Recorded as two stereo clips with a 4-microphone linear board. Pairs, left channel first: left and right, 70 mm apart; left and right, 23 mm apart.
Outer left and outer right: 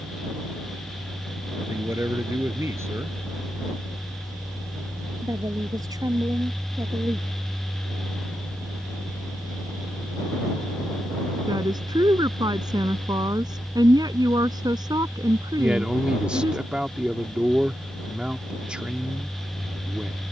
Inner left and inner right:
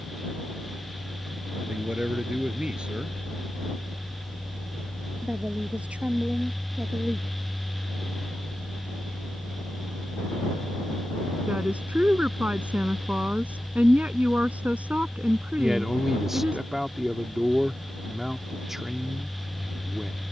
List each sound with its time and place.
1.6 s a man speaking: 40° right (ahead or behind)
5.2 s a woman speaking: 65° right (ahead or behind)
11.5 s a woman speaking: 75° right (ahead or behind)
15.6 s a man speaking: 15° right (ahead or behind)